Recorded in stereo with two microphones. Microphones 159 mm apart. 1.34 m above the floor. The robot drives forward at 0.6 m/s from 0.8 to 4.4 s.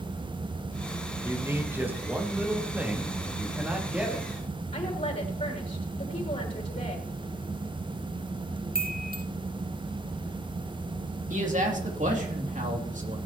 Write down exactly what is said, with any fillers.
You need just one little thing. You cannot get it. I have let it furnished. The people enter today. He has asked the question, Hal Slim.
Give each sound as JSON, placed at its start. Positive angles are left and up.
{"t": 1.2, "sound": "a man speaking", "side_deg": -15, "distance_m": 1.5}
{"t": 4.7, "sound": "a woman speaking", "side_deg": 50, "distance_m": 3.0}
{"t": 8.8, "sound": "a chime", "side_deg": -70, "distance_m": 1.7}
{"t": 11.3, "sound": "a man speaking", "side_deg": -55, "distance_m": 2.5}